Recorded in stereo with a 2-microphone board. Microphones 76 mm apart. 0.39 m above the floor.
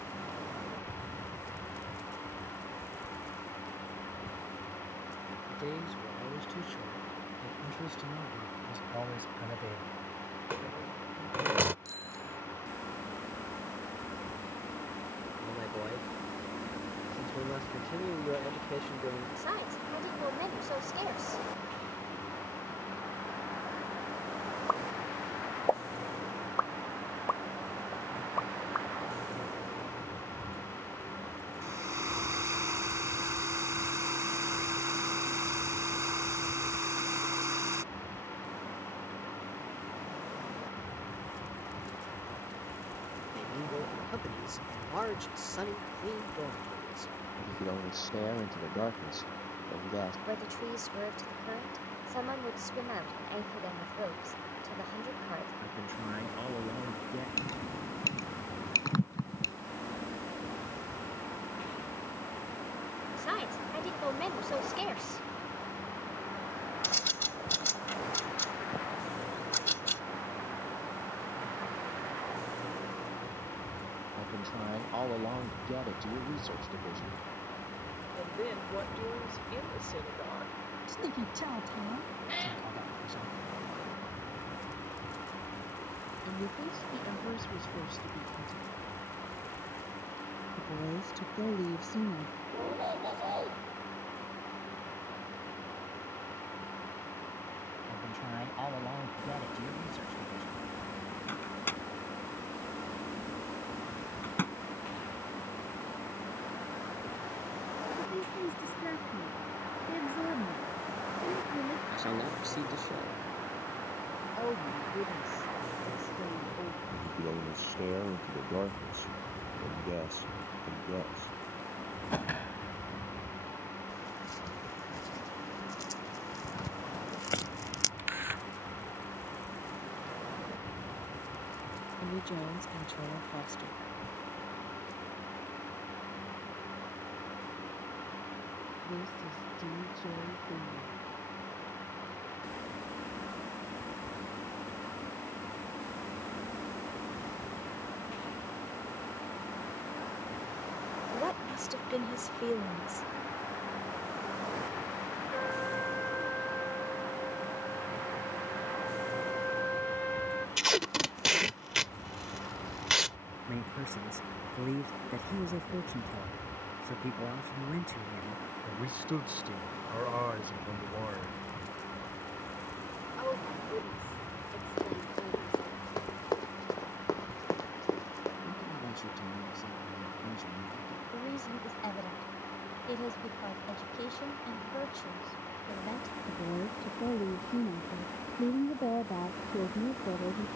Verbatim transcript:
The days were always too short, yet interest in our work was always unabated. Well, my boy, since we must continue your education during... Besides, hunting for men are so scarce. Companies in large, sunny, clean dormitories. You could only stare into the darkness and gasp. Where the trees swerved to the current, someone would swim out and anchor them with ropes to the hundred cart. I've been trying all along to get. Besides, I didn't know men were so scarce. Trying all along to get it to your research division. And then what doings in the synagogue? Sleepy telltale. Can't call that personal. And with this, the Empress was forced to be content. The boys took their leave soon after. I've been trying all along to get it to your research division. Things distract me. They absorb me. They make me live. I shall not proceed to show. Oh my goodness. Exclaimed Old. You could only stare into the darkness and guess and guess. Henry Jones and Turner Foster. This is D J Boomer. What must have been his feelings? Many persons believed that he was a fortune teller, so people often went to him. And we stood still, our eyes upon the wire. Oh my goodness, exclaimed Oldie. When can I ascertain exactly how the boys are infected? The reason is evident. It is because education and virtues prevent... The boys took their leave soon after, leaving the bear back to his new quarters.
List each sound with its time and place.
5.5 s a man speaking: centre (ahead or behind); by 9.9 s 30° right (ahead or behind)
10.5 s a rattle: 30° right (ahead or behind)
11.8 s a bicycle bell: 45° right (ahead or behind)
15.4 s a man speaking: 5° right (ahead or behind)
19.4 s a woman speaking: 50° right (ahead or behind)
24.7 s a pop: 30° left (ahead or behind)
31.6 s a hair dryer: 40° right (ahead or behind)
43.3 s a man speaking: 5° right (ahead or behind)
47.4 s a man speaking: 55° left (ahead or behind)
50.3 s a woman speaking: 50° right (ahead or behind)
55.6 s a man speaking: 30° right (ahead or behind)
57.4 s dripping: 55° left (ahead or behind)
63.2 s a woman speaking: 5° left (ahead or behind)
66.8 s a bird: 30° left (ahead or behind)
74.2 s a man speaking: 75° right (ahead or behind)
78.1 s a woman speaking: 15° left (ahead or behind)
80.9 s a man speaking: 70° right (ahead or behind)
82.3 s a cat meowing: 15° left (ahead or behind)
86.2 s a woman speaking: 80° left
90.6 s a woman speaking: 50° left (ahead or behind)
92.5 s a shout: 60° right (ahead or behind)
97.9 s a man speaking: 5° right (ahead or behind)
101.3 s a microwave: 30° left (ahead or behind)
108.0 s a woman speaking: 25° left (ahead or behind)
111.9 s a man speaking: 55° right (ahead or behind)
114.3 s a woman speaking: 40° left (ahead or behind)
116.9 s a man speaking: 35° right (ahead or behind)
122.1 s a whoosh: 25° left (ahead or behind)
123.9 s tearing paper: 50° left (ahead or behind)
128.0 s a camera shutter: 25° right (ahead or behind)
132.0 s a woman speaking: 70° left (ahead or behind)
138.8 s a woman speaking: 70° left (ahead or behind)
151.1 s a woman speaking: 5° right (ahead or behind)
155.3 s a trumpet: 20° left (ahead or behind)
160.6 s tape being pulled: 5° right (ahead or behind)
163.5 s a man speaking: 35° right (ahead or behind)
168.7 s a man speaking: 20° right (ahead or behind)
173.2 s a woman speaking: 20° left (ahead or behind)
174.8 s running footsteps: 70° left (ahead or behind); by 178.3 s 45° left (ahead or behind)
178.4 s a man speaking: 60° left (ahead or behind)
181.1 s a woman speaking: 60° left (ahead or behind)
186.3 s a woman speaking: 75° left (ahead or behind)